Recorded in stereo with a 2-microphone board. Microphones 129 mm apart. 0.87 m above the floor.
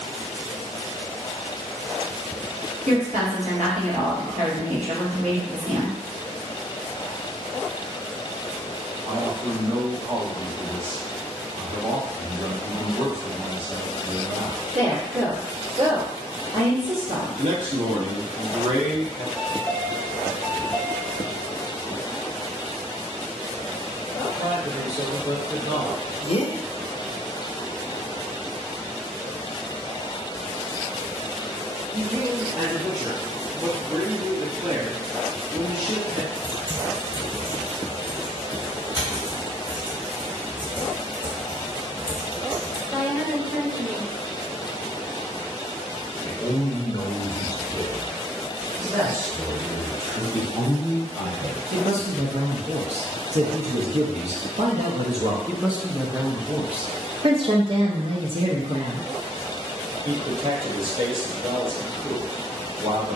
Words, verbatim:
Your expenses are nothing at all compared to nature. We're the wave of his hand. I offer no apology for this. Go off and don't even work for myself to live out. There, go. Go. I insist on it. Next morning, Gray. I tried to do so, but did not. Yeah. He came as a butcher, what bravely declared when the ship had. Diana didn't turn to me. Only knows good. That story is true. If only I had. It must be my brown horse. Said he to his gibbeys, find out what is wrong. It must be my brown horse. Prince jumped in and laid his ear to the ground. He protected his face as well as he could, while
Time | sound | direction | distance
2.9 | a woman speaking | 75° right (ahead or behind) | 1.4 m
9.1 | a man speaking | 40° right (ahead or behind) | 1.3 m
14.8 | a woman speaking | 65° right (ahead or behind) | 1.5 m
17.4 | a man speaking | 65° right (ahead or behind) | 1.3 m
19.3 | a chime | 90° right | 1.4 m
24.2 | a man speaking | 65° right (ahead or behind) | 1.4 m
26.2 | a man speaking | 50° left (ahead or behind) | 0.7 m
31.9 | a man speaking | 45° right (ahead or behind) | 1.2 m
36.4 | typing on a keyboard | 60° right (ahead or behind) | 1.6 m
42.9 | a woman speaking | 5° right (ahead or behind) | 1.0 m
46.2 | a man speaking | 30° left (ahead or behind) | 0.6 m
48.8 | a man speaking | 65° right (ahead or behind) | 1.9 m
50.3 | a man speaking | 20° right (ahead or behind) | 1.0 m
51.7 | a man speaking | 60° right (ahead or behind) | 0.8 m
55.5 | a man speaking | 10° right (ahead or behind) | 0.5 m
57.2 | a woman speaking | 45° right (ahead or behind) | 0.5 m
60.0 | a man speaking | 45° right (ahead or behind) | 0.9 m